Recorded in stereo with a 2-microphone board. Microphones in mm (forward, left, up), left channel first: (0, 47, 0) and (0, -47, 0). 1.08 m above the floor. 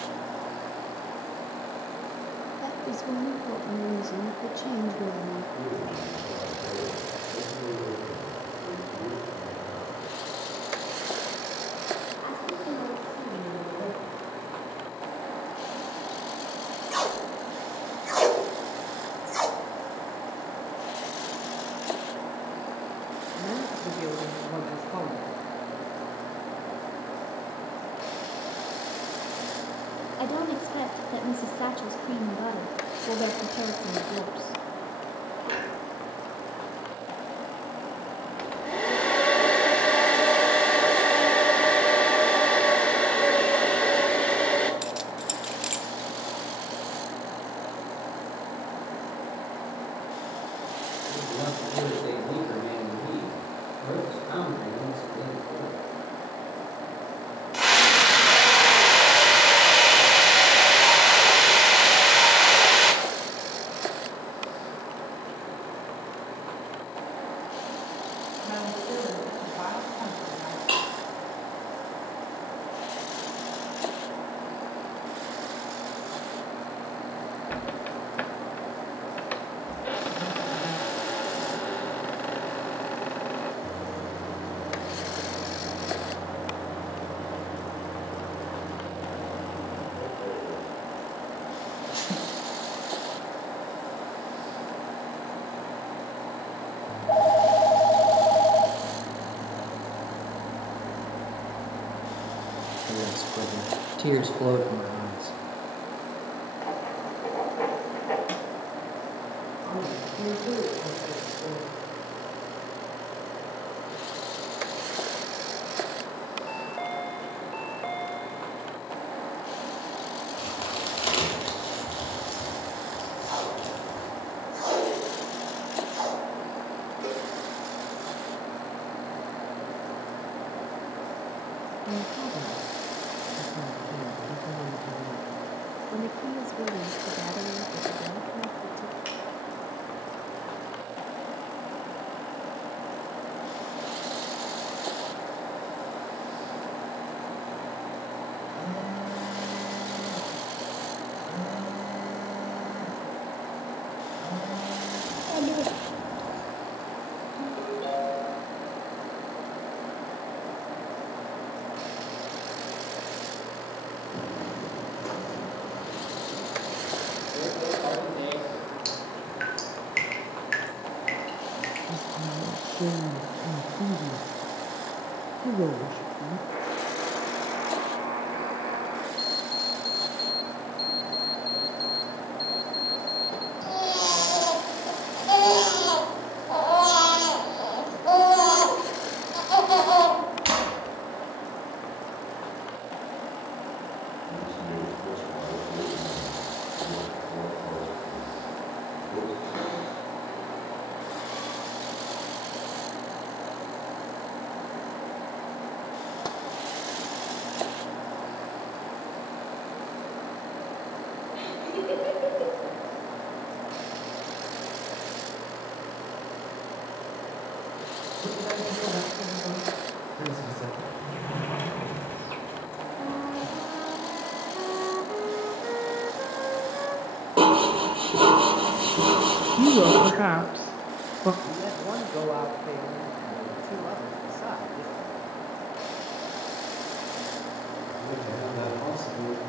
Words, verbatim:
That is one important reason for change learning. I don't expect that Missus Satchel's cream and butter will bear comparison with yours. I am still in such a bad temper that I... I gotta scribble. Tears flowed from my eyes. Oh, your boot must be spoiled. Oh, hello, replied the key, continuing to read. When the key is released, the battery is again connected to... Therefore, Harding Day. This island shares an enthusiasm. Hero worship, right? This made express wires hold the mail in which the foreign parts appear. The post... What did I tell Alexis about Prince Giuseppe? You will, perhaps, but we let one go out failing, and there were two others beside this one. I wish I had that house built.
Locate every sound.
2.6 s a woman speaking: 35° left (ahead or behind), 1.4 m
5.5 s a man speaking: 75° right (ahead or behind), 5 m
12.2 s a woman speaking: 70° left (ahead or behind), 5.5 m
16.9 s tape being pulled: centre (ahead or behind), 1.6 m
23.4 s a woman speaking: 5° right (ahead or behind), 1.5 m
30.2 s a woman speaking: 65° left (ahead or behind), 1.4 m
35.5 s a clunk: 80° right, 3 m
38.4 s a hair dryer: 15° left (ahead or behind), 1.4 m
44.8 s keys jangling: 10° right (ahead or behind), 0.6 m
51.1 s a man speaking: 60° left (ahead or behind), 4.5 m
57.5 s a scream: centre (ahead or behind), 3.5 m
68.4 s a woman speaking: 25° left (ahead or behind), 8 m
70.7 s breaking glass: 70° right (ahead or behind), 3.5 m
77.5 s a squeak: 20° left (ahead or behind), 0.9 m
83.6 s a microwave: 10° left (ahead or behind), 2.5 m
90.0 s a rattle: 70° left (ahead or behind), 8.5 m
92.1 s a snare drum: centre (ahead or behind), 1.4 m
96.9 s a phone ringing: 70° left (ahead or behind), 0.7 m
102.9 s a man speaking: 65° right (ahead or behind), 1.3 m
106.6 s writing: 30° left (ahead or behind), 1.7 m
108.3 s a snare drum: 20° left (ahead or behind), 1.2 m
109.6 s a woman speaking: 65° right (ahead or behind), 4 m
116.5 s a chime: 10° left (ahead or behind), 1.1 m
120.4 s a crack: 80° left, 3 m
123.2 s tape being pulled: 55° right (ahead or behind), 7 m
127.0 s a cowbell: 35° right (ahead or behind), 2.5 m
131.9 s a woman speaking: 15° left (ahead or behind), 1.4 m
135.9 s a woman speaking: 25° right (ahead or behind), 0.8 m
139.1 s a finger snap: 20° right (ahead or behind), 5 m
148.5 s a phone buzzing: centre (ahead or behind), 5 m
155.1 s a child speaking: 70° right (ahead or behind), 0.9 m
157.3 s a ringtone: 75° left (ahead or behind), 9 m
164.1 s footsteps: 15° left (ahead or behind), 1.8 m; by 168.3 s 55° left (ahead or behind), 4.5 m
167.3 s a man speaking: 70° right (ahead or behind), 3 m
168.8 s dripping: 10° left (ahead or behind), 3.5 m
171.9 s a woman speaking: 55° right (ahead or behind), 0.6 m
176.5 s a buzzer: 75° left (ahead or behind), 8.5 m
179.2 s an alarm clock: 70° left (ahead or behind), 1.5 m
183.6 s a baby crying: 50° left (ahead or behind), 1.9 m
190.4 s a clap: 80° right, 2 m
194.3 s a man speaking: 85° left, 6.5 m
199.4 s a cupboard door: 25° left (ahead or behind), 4.5 m
206.2 s tapping: 50° left (ahead or behind), 1.0 m
211.3 s laughter: 10° left (ahead or behind), 8.5 m
218.2 s a man speaking: 40° right (ahead or behind), 4 m
220.8 s a sliding door: 25° left (ahead or behind), 1.1 m
223.0 s a flute: 15° right (ahead or behind), 1.0 m
227.4 s dishes clattering: 70° right (ahead or behind), 0.7 m
229.6 s a woman speaking: 15° right (ahead or behind), 0.7 m
231.4 s a man speaking: 25° right (ahead or behind), 1.4 m
237.9 s a man speaking: 80° left, 3 m